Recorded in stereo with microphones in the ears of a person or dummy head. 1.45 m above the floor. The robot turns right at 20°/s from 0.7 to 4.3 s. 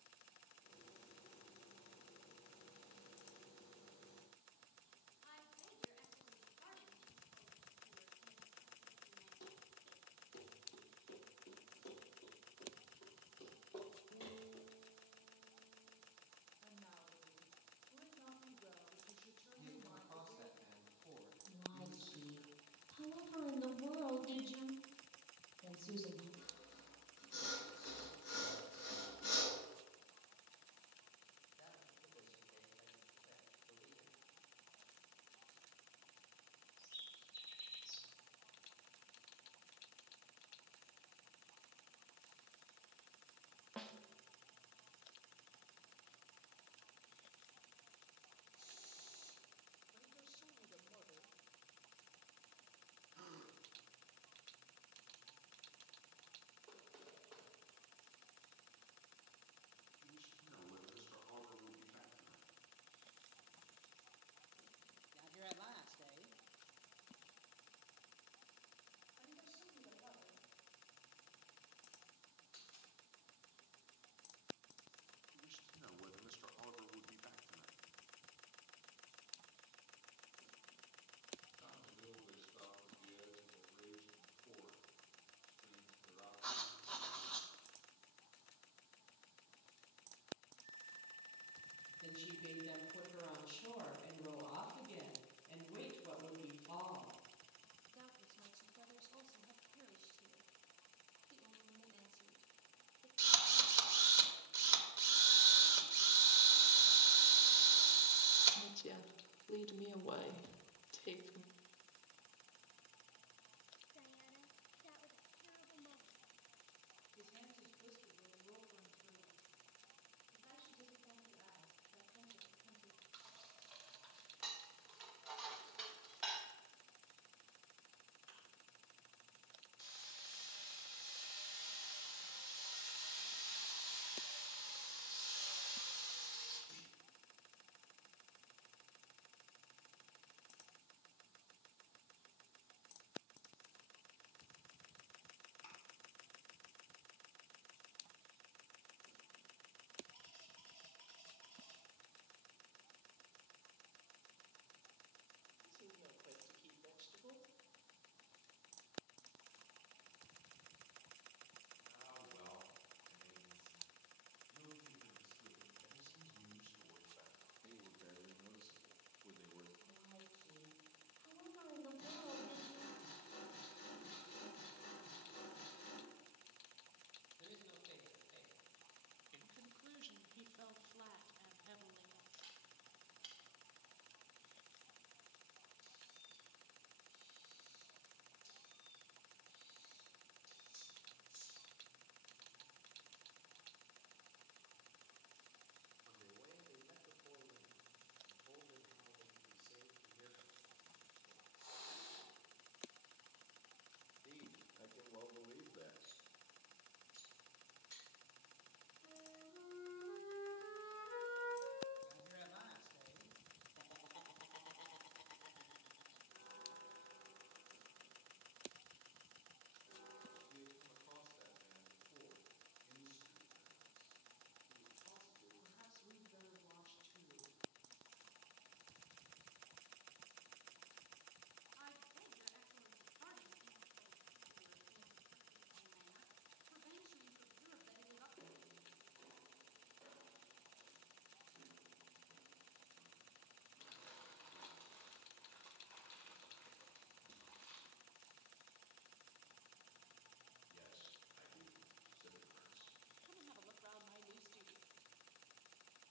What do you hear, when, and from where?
5.2 s a woman speaking: 50° left (ahead or behind), 2.5 m
9.4 s running footsteps: 60° left (ahead or behind), 3 m; by 14.7 s 35° left (ahead or behind), 3.5 m
14.1 s a guitar: 55° left (ahead or behind), 2.5 m
16.6 s a woman speaking: 5° right (ahead or behind), 1.4 m
19.6 s a man speaking: 20° right (ahead or behind), 2.5 m
21.5 s a woman speaking: 25° left (ahead or behind), 2.5 m
26.4 s sawing: 80° left, 4 m
31.6 s a man speaking: 50° left (ahead or behind), 2 m
36.8 s a bird: 20° left (ahead or behind), 3.5 m
43.8 s a snare drum: 5° left (ahead or behind), 0.6 m
48.5 s a hiss: 20° left (ahead or behind), 2.5 m
49.9 s a man speaking: 20° left (ahead or behind), 0.9 m
53.1 s a gasp: 60° right (ahead or behind), 0.7 m
56.7 s knocking: centre (ahead or behind), 2.5 m
60.0 s a man speaking: 85° left, 3.5 m
65.1 s a man speaking: 30° right (ahead or behind), 0.7 m
69.2 s a man speaking: 10° left (ahead or behind), 3.5 m
72.5 s a dropped coin: 60° left (ahead or behind), 2.5 m
75.3 s a man speaking: 80° right, 0.7 m
81.6 s a man speaking: 20° left (ahead or behind), 4.5 m
86.4 s writing: 5° left (ahead or behind), 0.7 m
90.6 s a flute: 15° right (ahead or behind), 2 m
92.0 s a woman speaking: 45° left (ahead or behind), 3.5 m
97.9 s a woman speaking: 20° right (ahead or behind), 0.9 m
103.2 s a drill: 20° right (ahead or behind), 0.8 m
108.5 s a woman speaking: 35° left (ahead or behind), 0.7 m
110.4 s a thud: 60° left (ahead or behind), 1.6 m
113.9 s a woman speaking: 45° left (ahead or behind), 0.6 m
117.2 s a woman speaking: 40° left (ahead or behind), 4 m
120.3 s a woman speaking: 15° right (ahead or behind), 3.5 m
123.1 s dishes clattering: 5° right (ahead or behind), 1.0 m
128.3 s a thud: 45° right (ahead or behind), 1.2 m
129.8 s hammering: 20° left (ahead or behind), 3.5 m
136.7 s a clunk: 85° left, 1.6 m
145.6 s a thud: 40° left (ahead or behind), 1.6 m
150.1 s a bird: 10° left (ahead or behind), 2.5 m
155.6 s a woman speaking: 40° right (ahead or behind), 0.8 m
161.8 s a man speaking: 55° left (ahead or behind), 2.5 m
165.8 s a man speaking: 10° left (ahead or behind), 2 m
167.6 s a man speaking: 10° right (ahead or behind), 0.9 m
169.8 s a woman speaking: 15° left (ahead or behind), 2 m
172.0 s sawing: 45° left (ahead or behind), 1.8 m
177.4 s a man speaking: 25° left (ahead or behind), 3 m
179.3 s a woman speaking: 55° right (ahead or behind), 0.5 m
182.3 s a camera shutter: 20° right (ahead or behind), 0.6 m
185.8 s a squeak: 65° left (ahead or behind), 2.5 m
190.7 s cutlery clinking: 40° left (ahead or behind), 2 m
196.1 s a man speaking: 20° right (ahead or behind), 1.5 m
201.2 s a hiss: 60° left (ahead or behind), 3.5 m
204.2 s a man speaking: 30° left (ahead or behind), 1.2 m
206.0 s cutlery clinking: 15° left (ahead or behind), 2.5 m
209.0 s a flute: 50° left (ahead or behind), 3.5 m
212.0 s a man speaking: 60° left (ahead or behind), 1.6 m
213.8 s laughter: 60° left (ahead or behind), 1.0 m
216.3 s a bell: 65° left (ahead or behind), 3.5 m
220.5 s a man speaking: 70° left (ahead or behind), 3 m
225.6 s a woman speaking: 35° left (ahead or behind), 3.5 m
231.8 s a woman speaking: 70° right (ahead or behind), 0.9 m
238.4 s footsteps: centre (ahead or behind), 2.5 m; by 244.8 s 5° right (ahead or behind), 6.5 m
243.8 s crumpling: 15° left (ahead or behind), 1.4 m
250.7 s a man speaking: 60° left (ahead or behind), 4 m
253.3 s a woman speaking: 25° right (ahead or behind), 0.5 m